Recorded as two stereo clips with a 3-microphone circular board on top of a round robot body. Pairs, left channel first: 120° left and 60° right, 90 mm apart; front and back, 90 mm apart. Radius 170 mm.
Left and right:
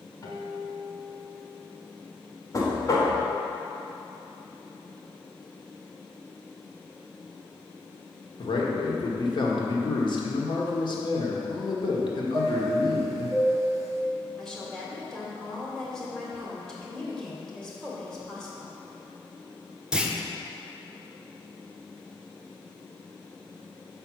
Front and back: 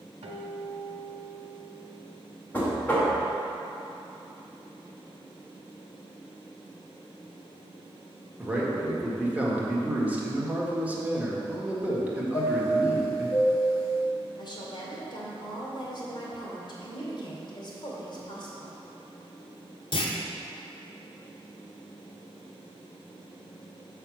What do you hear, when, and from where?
0.2 s a guitar: 170° left, 1.1 m
2.5 s knocking: 70° left, 1.8 m
8.4 s a man speaking: 110° left, 1.7 m
12.3 s a chime: 5° right, 0.6 m
14.4 s a woman speaking: 35° left, 2.5 m
19.9 s a clunk: 20° left, 0.9 m